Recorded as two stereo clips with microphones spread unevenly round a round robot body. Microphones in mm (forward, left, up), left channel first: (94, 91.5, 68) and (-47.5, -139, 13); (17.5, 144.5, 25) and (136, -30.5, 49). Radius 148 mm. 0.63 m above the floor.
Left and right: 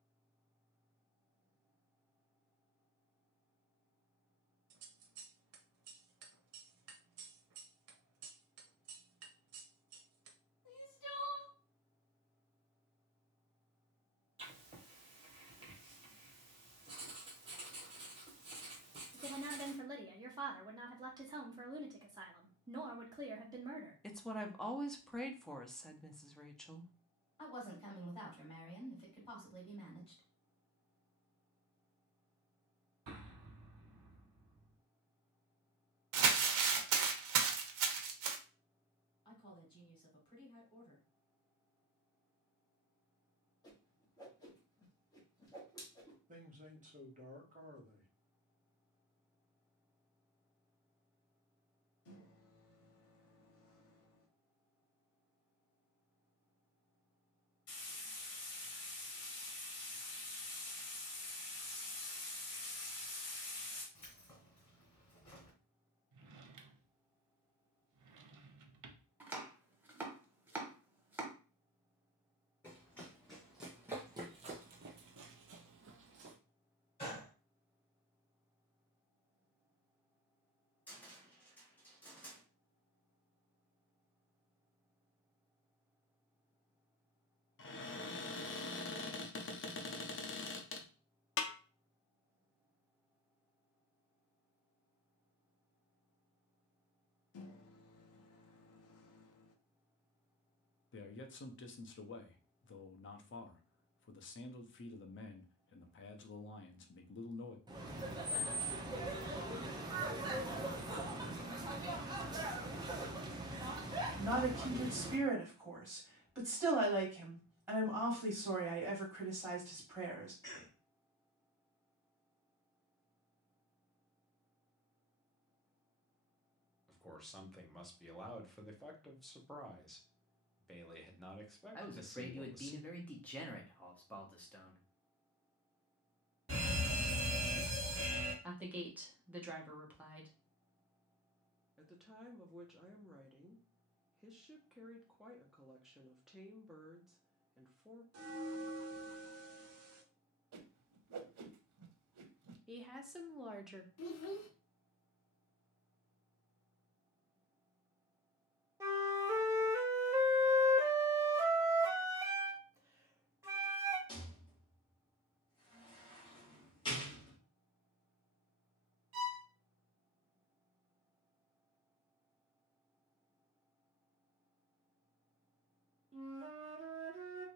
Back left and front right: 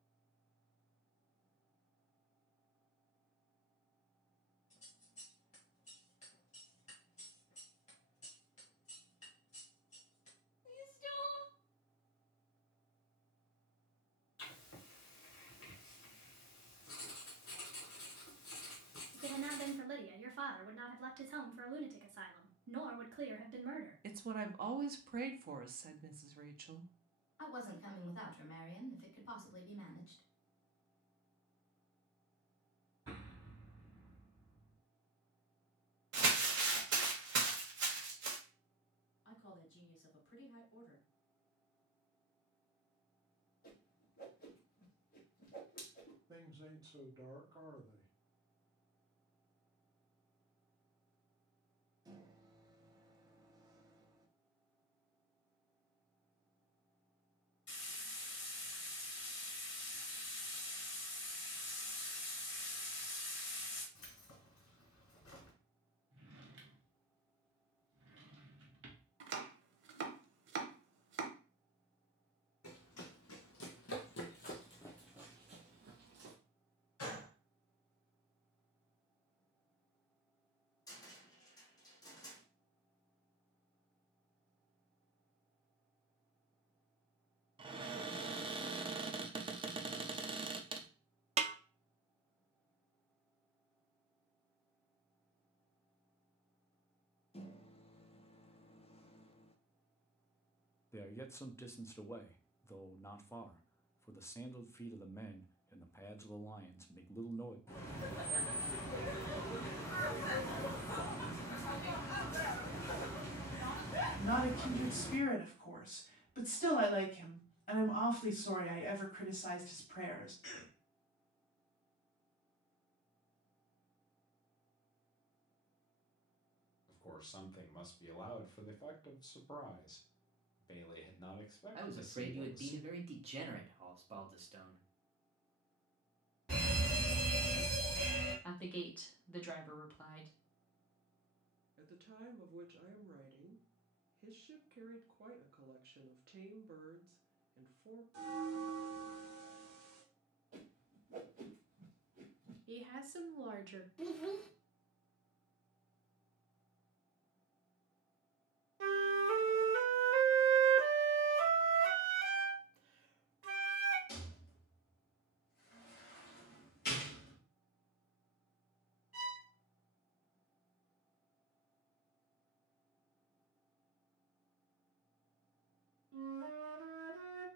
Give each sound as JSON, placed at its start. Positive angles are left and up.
{"t": 4.7, "sound": "scissors", "azimuth_deg": -165, "distance_m": 0.6}
{"t": 10.7, "sound": "crying", "azimuth_deg": 70, "distance_m": 1.1}
{"t": 14.4, "sound": "writing", "azimuth_deg": 165, "distance_m": 1.1}
{"t": 19.1, "sound": "a woman speaking", "azimuth_deg": -60, "distance_m": 0.9}
{"t": 24.0, "sound": "a woman speaking", "azimuth_deg": -45, "distance_m": 0.6}
{"t": 27.4, "sound": "a woman speaking", "azimuth_deg": 135, "distance_m": 1.9}
{"t": 33.1, "sound": "an explosion", "azimuth_deg": -135, "distance_m": 1.6}
{"t": 36.1, "sound": "crumpling", "azimuth_deg": -110, "distance_m": 0.9}
{"t": 39.2, "sound": "a woman speaking", "azimuth_deg": 135, "distance_m": 2.0}
{"t": 43.6, "sound": "a whoosh", "azimuth_deg": 140, "distance_m": 1.4}
{"t": 46.3, "sound": "a man speaking", "azimuth_deg": -130, "distance_m": 1.5}
{"t": 52.0, "sound": "a microwave", "azimuth_deg": 20, "distance_m": 1.0}
{"t": 57.7, "sound": "frying", "azimuth_deg": 110, "distance_m": 1.6}
{"t": 64.0, "sound": "keys jangling", "azimuth_deg": 135, "distance_m": 2.0}
{"t": 66.1, "sound": "a drawer", "azimuth_deg": -100, "distance_m": 0.7}
{"t": 69.2, "sound": "chopping", "azimuth_deg": -35, "distance_m": 0.8}
{"t": 72.6, "sound": "running footsteps", "azimuth_deg": 135, "distance_m": 1.6}
{"t": 77.0, "sound": "a gunshot", "azimuth_deg": 130, "distance_m": 1.8}
{"t": 80.9, "sound": "a cupboard door", "azimuth_deg": 160, "distance_m": 1.1}
{"t": 87.6, "sound": "a cupboard door", "azimuth_deg": 10, "distance_m": 0.7}
{"t": 91.4, "sound": "a snare drum", "azimuth_deg": 10, "distance_m": 0.5}
{"t": 97.3, "sound": "a microwave", "azimuth_deg": 80, "distance_m": 0.6}
{"t": 100.9, "sound": "a man speaking", "azimuth_deg": 70, "distance_m": 0.6}
{"t": 107.7, "sound": "laughter", "azimuth_deg": -170, "distance_m": 0.8}
{"t": 114.2, "sound": "a woman speaking", "azimuth_deg": 165, "distance_m": 1.7}
{"t": 120.4, "sound": "a cough", "azimuth_deg": 140, "distance_m": 1.8}
{"t": 126.9, "sound": "a man speaking", "azimuth_deg": 165, "distance_m": 0.8}
{"t": 131.7, "sound": "a man speaking", "azimuth_deg": -50, "distance_m": 1.0}
{"t": 136.5, "sound": "a fire alarm", "azimuth_deg": -150, "distance_m": 2.5}
{"t": 138.4, "sound": "a woman speaking", "azimuth_deg": -175, "distance_m": 1.0}
{"t": 141.8, "sound": "a woman speaking", "azimuth_deg": -50, "distance_m": 0.7}
{"t": 148.1, "sound": "a bell", "azimuth_deg": -85, "distance_m": 1.0}
{"t": 150.5, "sound": "a whoosh", "azimuth_deg": -100, "distance_m": 0.5}
{"t": 152.7, "sound": "a woman speaking", "azimuth_deg": -40, "distance_m": 0.9}
{"t": 154.0, "sound": "a child speaking", "azimuth_deg": 45, "distance_m": 0.7}
{"t": 158.8, "sound": "a flute", "azimuth_deg": -35, "distance_m": 0.7}
{"t": 164.1, "sound": "a rattle", "azimuth_deg": 135, "distance_m": 1.4}
{"t": 169.1, "sound": "a violin", "azimuth_deg": -135, "distance_m": 1.0}
{"t": 176.1, "sound": "a flute", "azimuth_deg": -65, "distance_m": 1.1}